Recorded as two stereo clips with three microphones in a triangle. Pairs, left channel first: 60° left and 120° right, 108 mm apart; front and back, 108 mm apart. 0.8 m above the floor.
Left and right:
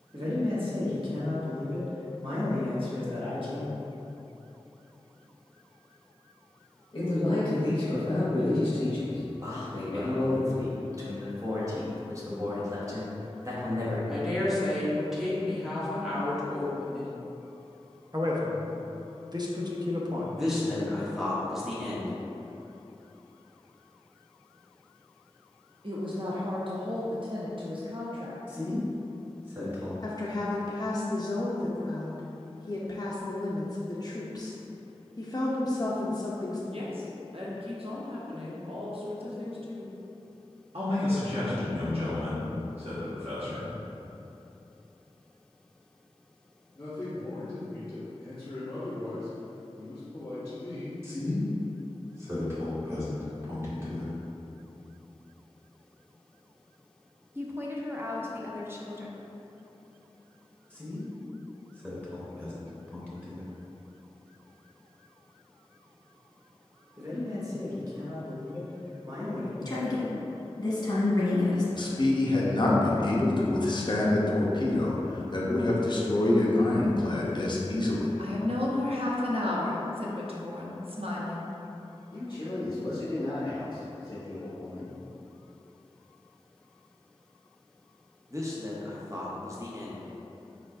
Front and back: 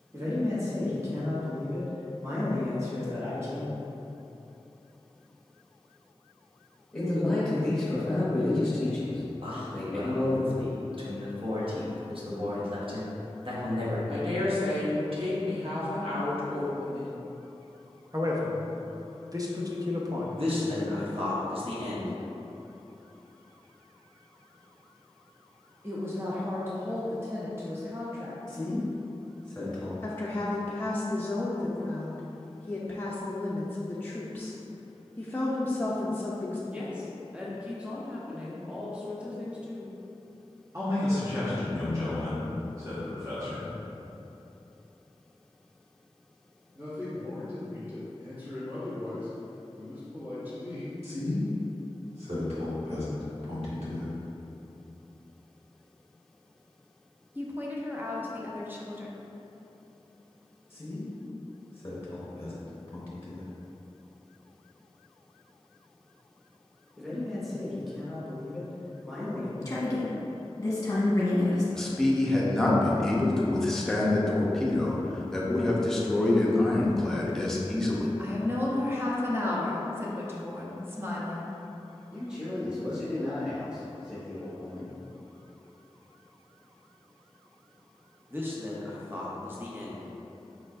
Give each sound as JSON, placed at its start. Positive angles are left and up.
{"t": 0.1, "sound": "a man speaking", "azimuth_deg": -125, "distance_m": 1.3}
{"t": 6.9, "sound": "a man speaking", "azimuth_deg": 80, "distance_m": 1.2}
{"t": 9.4, "sound": "a man speaking", "azimuth_deg": -170, "distance_m": 1.1}
{"t": 14.1, "sound": "a woman speaking", "azimuth_deg": 155, "distance_m": 1.3}
{"t": 18.1, "sound": "a man speaking", "azimuth_deg": -145, "distance_m": 0.6}
{"t": 20.4, "sound": "a man speaking", "azimuth_deg": 155, "distance_m": 1.2}
{"t": 25.8, "sound": "a woman speaking", "azimuth_deg": -120, "distance_m": 0.5}
{"t": 28.5, "sound": "a man speaking", "azimuth_deg": -80, "distance_m": 1.5}
{"t": 30.0, "sound": "a woman speaking", "azimuth_deg": 60, "distance_m": 0.5}
{"t": 36.7, "sound": "a woman speaking", "azimuth_deg": -100, "distance_m": 0.8}
{"t": 40.7, "sound": "a man speaking", "azimuth_deg": -125, "distance_m": 1.1}
{"t": 46.7, "sound": "a man speaking", "azimuth_deg": 130, "distance_m": 1.9}
{"t": 51.0, "sound": "a man speaking", "azimuth_deg": 180, "distance_m": 1.7}
{"t": 57.4, "sound": "a woman speaking", "azimuth_deg": -145, "distance_m": 0.5}
{"t": 60.7, "sound": "a man speaking", "azimuth_deg": -55, "distance_m": 0.8}
{"t": 67.0, "sound": "a man speaking", "azimuth_deg": -90, "distance_m": 1.1}
{"t": 69.6, "sound": "a woman speaking", "azimuth_deg": 45, "distance_m": 1.1}
{"t": 71.8, "sound": "a man speaking", "azimuth_deg": 85, "distance_m": 0.7}
{"t": 78.2, "sound": "a woman speaking", "azimuth_deg": -115, "distance_m": 0.7}
{"t": 82.1, "sound": "a man speaking", "azimuth_deg": 105, "distance_m": 1.9}
{"t": 88.3, "sound": "a man speaking", "azimuth_deg": -135, "distance_m": 0.5}